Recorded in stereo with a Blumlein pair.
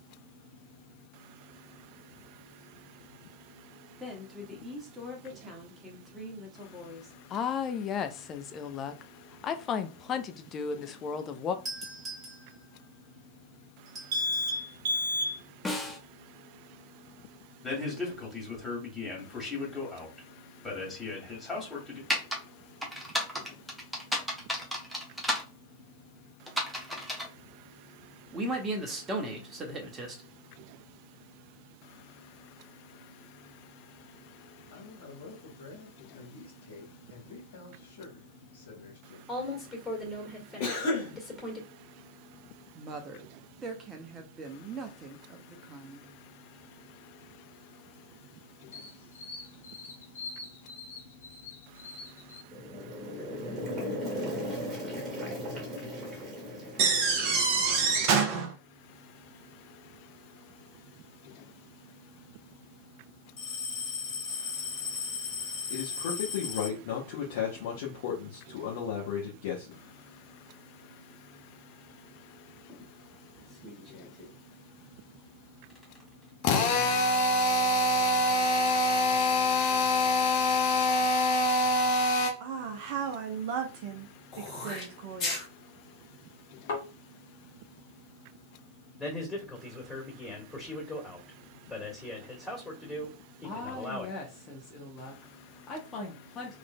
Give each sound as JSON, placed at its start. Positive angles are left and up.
{"t": 4.0, "sound": "a woman speaking", "azimuth_deg": -10, "distance_m": 1.5}
{"t": 7.3, "sound": "a woman speaking", "azimuth_deg": 30, "distance_m": 0.5}
{"t": 11.7, "sound": "a doorbell", "azimuth_deg": -10, "distance_m": 1.5}
{"t": 14.1, "sound": "an alarm", "azimuth_deg": -50, "distance_m": 0.9}
{"t": 15.7, "sound": "a snare drum", "azimuth_deg": 10, "distance_m": 0.7}
{"t": 17.6, "sound": "a man speaking", "azimuth_deg": 10, "distance_m": 2.0}
{"t": 22.1, "sound": "typing on a keyboard", "azimuth_deg": -5, "distance_m": 0.9}
{"t": 28.3, "sound": "a man speaking", "azimuth_deg": -20, "distance_m": 1.3}
{"t": 34.7, "sound": "a man speaking", "azimuth_deg": 65, "distance_m": 1.5}
{"t": 39.3, "sound": "a woman speaking", "azimuth_deg": 15, "distance_m": 2.0}
{"t": 40.6, "sound": "a cough", "azimuth_deg": 50, "distance_m": 1.5}
{"t": 42.8, "sound": "a woman speaking", "azimuth_deg": -25, "distance_m": 0.7}
{"t": 48.7, "sound": "a squeak", "azimuth_deg": 65, "distance_m": 1.7}
{"t": 52.5, "sound": "boiling", "azimuth_deg": -25, "distance_m": 1.6}
{"t": 56.8, "sound": "a door slam", "azimuth_deg": -40, "distance_m": 0.9}
{"t": 63.4, "sound": "a bell", "azimuth_deg": 35, "distance_m": 1.0}
{"t": 65.7, "sound": "a man speaking", "azimuth_deg": 55, "distance_m": 1.0}
{"t": 72.7, "sound": "a squeak", "azimuth_deg": -5, "distance_m": 2.0}
{"t": 76.4, "sound": "a drill", "azimuth_deg": 45, "distance_m": 0.7}
{"t": 82.4, "sound": "a woman speaking", "azimuth_deg": -50, "distance_m": 0.7}
{"t": 84.3, "sound": "throat clearing", "azimuth_deg": 35, "distance_m": 1.8}
{"t": 86.7, "sound": "a thud", "azimuth_deg": 60, "distance_m": 1.5}
{"t": 89.0, "sound": "a man speaking", "azimuth_deg": 10, "distance_m": 2.0}
{"t": 93.4, "sound": "a woman speaking", "azimuth_deg": 25, "distance_m": 1.1}